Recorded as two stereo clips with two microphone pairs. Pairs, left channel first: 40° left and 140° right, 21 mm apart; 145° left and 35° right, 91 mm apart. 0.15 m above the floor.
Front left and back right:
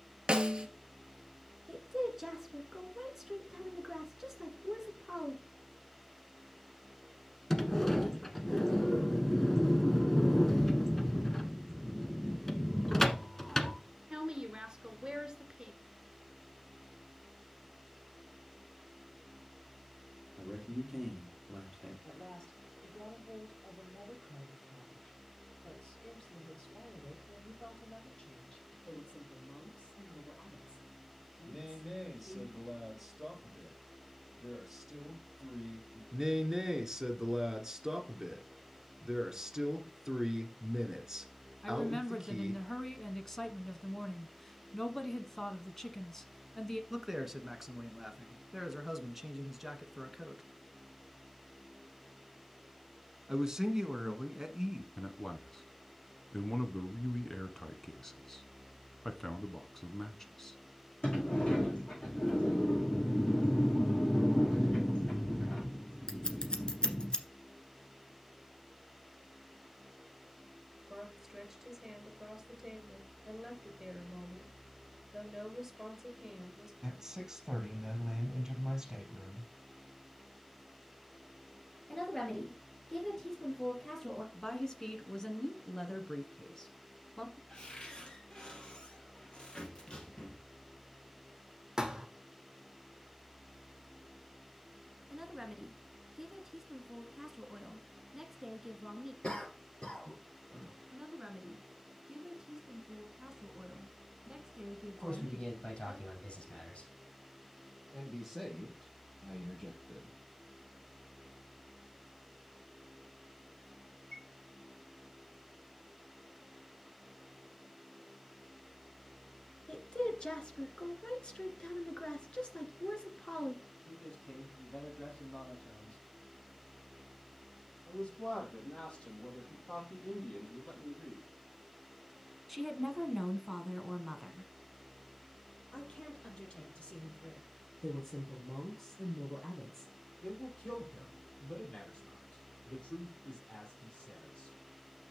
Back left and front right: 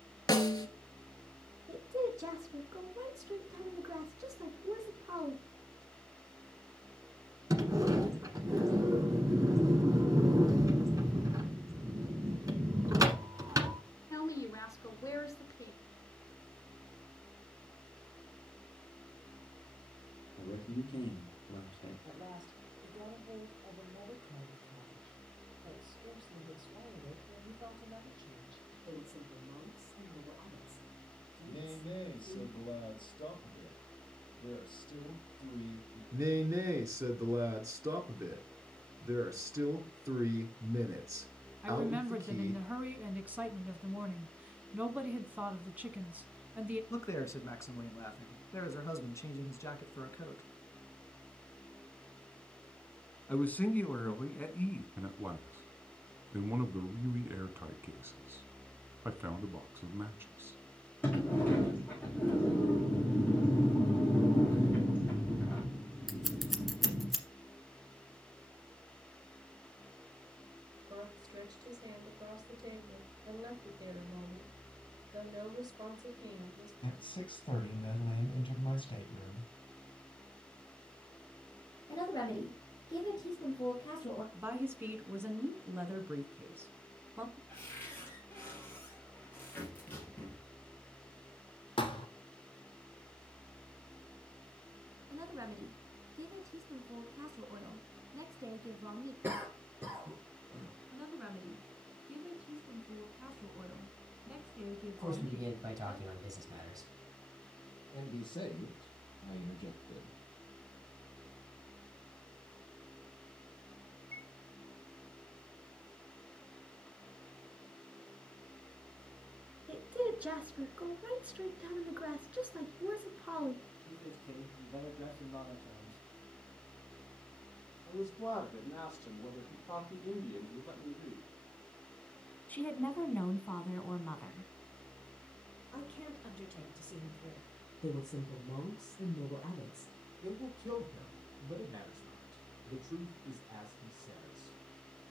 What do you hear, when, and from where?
0.3 s a snare drum: straight behind, 1.0 m
1.7 s a woman speaking: 65° right, 1.5 m
7.5 s a sliding door: 20° right, 1.1 m
14.1 s a woman speaking: 175° right, 1.6 m
20.4 s a man speaking: 135° left, 3 m
22.0 s a woman speaking: straight ahead, 3.5 m
28.9 s a woman speaking: 15° left, 4.5 m
31.4 s a man speaking: 130° left, 3 m
36.1 s a man speaking: 70° right, 2 m
41.6 s a woman speaking: 5° left, 1.1 m
46.9 s a man speaking: 145° left, 1.5 m
53.3 s a man speaking: 165° right, 1.1 m
55.0 s a man speaking: 10° right, 1.1 m
61.0 s a sliding door: 75° left, 4.5 m
66.1 s scissors: 55° left, 1.2 m
70.9 s a woman speaking: 65° right, 3 m
76.8 s a man speaking: 150° left, 3.5 m
81.9 s a woman speaking: 110° left, 3 m
84.3 s a woman speaking: 10° left, 1.8 m
87.5 s a cupboard door: 80° left, 3.5 m
91.8 s a thud: 160° left, 1.9 m
95.1 s a woman speaking: 70° right, 1.6 m
99.2 s a cough: 30° left, 3.5 m
100.9 s a woman speaking: 110° right, 2 m
105.0 s a man speaking: 15° left, 5.5 m
107.9 s a man speaking: 120° left, 2.5 m
114.1 s a chime: 75° left, 1.5 m
119.7 s a woman speaking: 35° left, 2 m
123.8 s a man speaking: 75° left, 5.5 m
127.9 s a man speaking: 70° left, 5 m
132.5 s a woman speaking: 130° left, 1.1 m
135.7 s a woman speaking: 70° left, 3.5 m
137.8 s a woman speaking: 110° left, 2.5 m
140.2 s a man speaking: 15° left, 4.5 m